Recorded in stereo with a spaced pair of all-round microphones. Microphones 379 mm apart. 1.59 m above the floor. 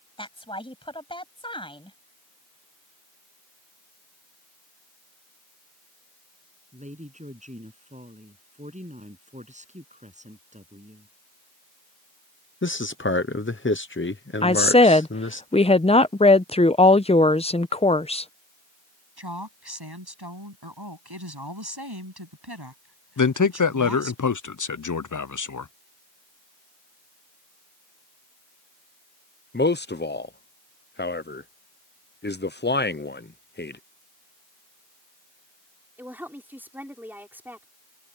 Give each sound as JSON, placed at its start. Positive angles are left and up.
{"t": 0.2, "sound": "a woman speaking", "side_deg": 15}
{"t": 6.7, "sound": "a woman speaking", "side_deg": -20}
{"t": 12.6, "sound": "a man speaking", "side_deg": 30}
{"t": 14.4, "sound": "a woman speaking", "side_deg": 15}
{"t": 19.2, "sound": "a woman speaking", "side_deg": -80}
{"t": 23.2, "sound": "a man speaking", "side_deg": 55}
{"t": 29.5, "sound": "a man speaking", "side_deg": 30}
{"t": 36.0, "sound": "a woman speaking", "side_deg": -5}